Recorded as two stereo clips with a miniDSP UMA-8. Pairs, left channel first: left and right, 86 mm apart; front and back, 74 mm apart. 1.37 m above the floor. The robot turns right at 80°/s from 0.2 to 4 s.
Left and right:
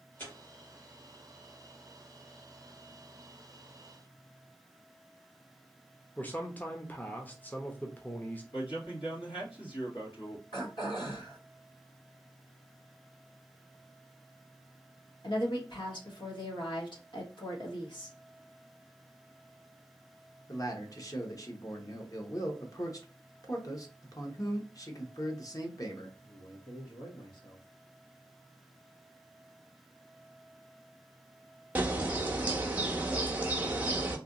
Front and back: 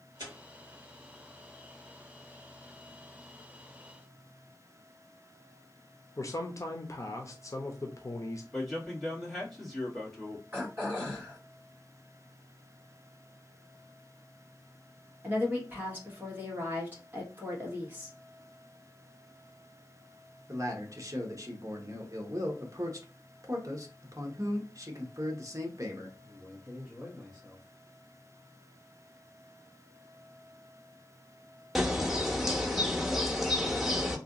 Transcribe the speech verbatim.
For some time past, some of the ponies... By jumping down the hatches you're about to open. Another week passed before they arrived at Fort Elise. The latter, to show that she bore no ill will, approached Porthos, upon whom she conferred the same favor. I can enjoy myself.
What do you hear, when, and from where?
0.2 s tearing paper: 155° left, 2 m; by 0.3 s 165° left, 2 m
6.2 s a man speaking: 25° left, 0.6 m
8.5 s a man speaking: 90° left, 2.5 m
10.5 s throat clearing: 115° left, 2.5 m
15.2 s a woman speaking: 115° left, 1.5 m
20.5 s a man speaking: 135° left, 1.0 m
26.2 s a man speaking: 100° left, 1.4 m
31.8 s a bird: 105° right, 0.7 m